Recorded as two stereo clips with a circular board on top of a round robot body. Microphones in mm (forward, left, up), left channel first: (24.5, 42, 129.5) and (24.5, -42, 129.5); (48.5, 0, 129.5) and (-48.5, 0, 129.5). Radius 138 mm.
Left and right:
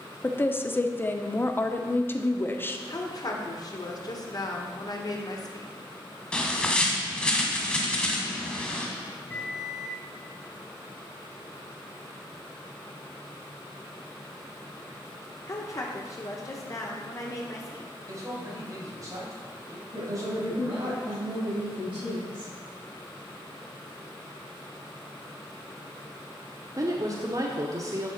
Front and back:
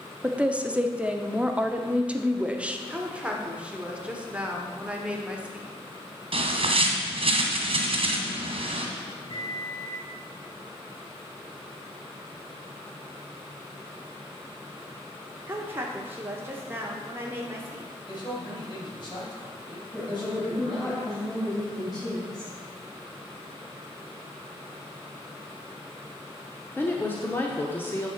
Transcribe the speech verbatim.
But this is a thing more ardently to be wished. How attractive she was just now when I made my speech. How attractive she was just now when I made my speech. It's not many things besides that. There's already not many things. Then it was delightful to see a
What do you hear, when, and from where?
0.2 s a woman speaking: 115° left, 0.9 m
2.9 s a woman speaking: 105° left, 1.6 m
6.3 s a bird: 165° left, 1.5 m
9.3 s a microwave: 25° left, 3 m
15.5 s a woman speaking: 120° left, 1.1 m
18.1 s a man speaking: 40° right, 3.5 m
19.9 s a woman speaking: 85° right, 3.5 m
26.8 s a woman speaking: 60° right, 1.0 m